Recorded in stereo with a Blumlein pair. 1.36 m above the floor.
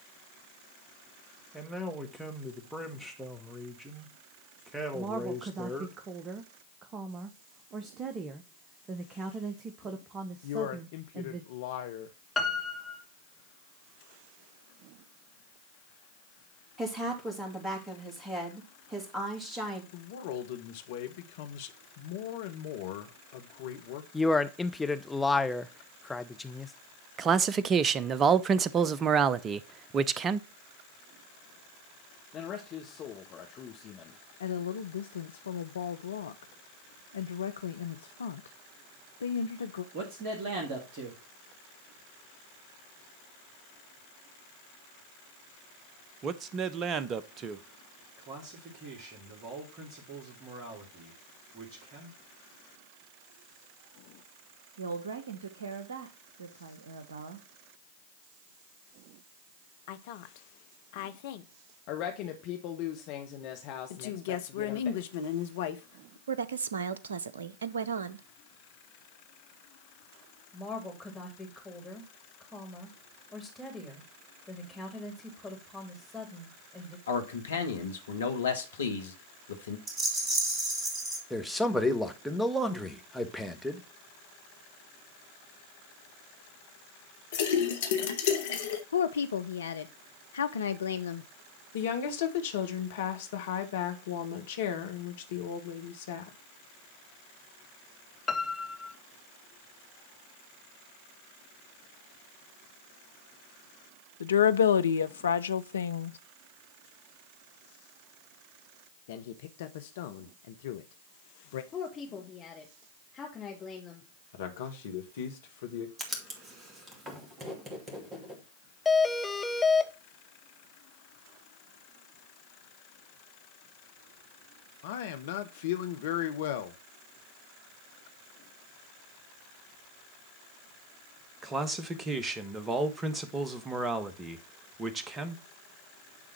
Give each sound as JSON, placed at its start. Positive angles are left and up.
{"t": 1.5, "sound": "a man speaking", "azimuth_deg": -5, "distance_m": 1.8}
{"t": 4.9, "sound": "a woman speaking", "azimuth_deg": -25, "distance_m": 0.9}
{"t": 10.4, "sound": "a man speaking", "azimuth_deg": 50, "distance_m": 0.7}
{"t": 12.4, "sound": "a piano", "azimuth_deg": 20, "distance_m": 1.4}
{"t": 16.8, "sound": "a woman speaking", "azimuth_deg": -10, "distance_m": 3.0}
{"t": 19.9, "sound": "a man speaking", "azimuth_deg": 50, "distance_m": 1.3}
{"t": 24.1, "sound": "a man speaking", "azimuth_deg": 5, "distance_m": 0.7}
{"t": 27.2, "sound": "a man speaking", "azimuth_deg": -25, "distance_m": 0.6}
{"t": 32.3, "sound": "a man speaking", "azimuth_deg": 30, "distance_m": 1.4}
{"t": 34.4, "sound": "a woman speaking", "azimuth_deg": 65, "distance_m": 0.6}
{"t": 39.9, "sound": "a man speaking", "azimuth_deg": -45, "distance_m": 1.9}
{"t": 46.2, "sound": "a man speaking", "azimuth_deg": -30, "distance_m": 0.8}
{"t": 48.2, "sound": "a man speaking", "azimuth_deg": -35, "distance_m": 2.5}
{"t": 54.8, "sound": "a woman speaking", "azimuth_deg": -65, "distance_m": 0.9}
{"t": 59.9, "sound": "a woman speaking", "azimuth_deg": 50, "distance_m": 1.0}
{"t": 61.9, "sound": "a woman speaking", "azimuth_deg": 40, "distance_m": 1.1}
{"t": 63.9, "sound": "a woman speaking", "azimuth_deg": 55, "distance_m": 1.1}
{"t": 66.3, "sound": "a woman speaking", "azimuth_deg": -65, "distance_m": 0.7}
{"t": 70.5, "sound": "a woman speaking", "azimuth_deg": 5, "distance_m": 3.0}
{"t": 77.1, "sound": "a man speaking", "azimuth_deg": 70, "distance_m": 1.7}
{"t": 79.9, "sound": "a rattle", "azimuth_deg": -20, "distance_m": 4.0}
{"t": 81.3, "sound": "a man speaking", "azimuth_deg": 0, "distance_m": 1.2}
{"t": 87.3, "sound": "a splash", "azimuth_deg": 60, "distance_m": 1.5}
{"t": 88.9, "sound": "a woman speaking", "azimuth_deg": 70, "distance_m": 0.5}
{"t": 91.7, "sound": "a woman speaking", "azimuth_deg": 60, "distance_m": 1.6}
{"t": 98.3, "sound": "a piano", "azimuth_deg": 10, "distance_m": 0.7}
{"t": 104.2, "sound": "a woman speaking", "azimuth_deg": 70, "distance_m": 0.6}
{"t": 109.1, "sound": "a man speaking", "azimuth_deg": 55, "distance_m": 0.7}
{"t": 111.7, "sound": "a woman speaking", "azimuth_deg": 25, "distance_m": 1.7}
{"t": 114.3, "sound": "a man speaking", "azimuth_deg": 55, "distance_m": 1.8}
{"t": 116.0, "sound": "writing", "azimuth_deg": -15, "distance_m": 2.5}
{"t": 118.8, "sound": "a doorbell", "azimuth_deg": 10, "distance_m": 0.7}
{"t": 124.8, "sound": "a man speaking", "azimuth_deg": 55, "distance_m": 0.9}
{"t": 131.4, "sound": "a man speaking", "azimuth_deg": -15, "distance_m": 1.3}